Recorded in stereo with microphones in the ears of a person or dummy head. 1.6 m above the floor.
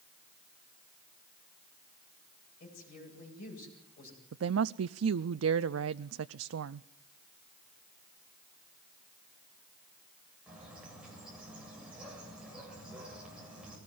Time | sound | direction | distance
2.6 | a woman speaking | 50° left (ahead or behind) | 9 m
4.3 | a woman speaking | 75° right (ahead or behind) | 0.5 m
10.5 | a bird | 5° right (ahead or behind) | 8.5 m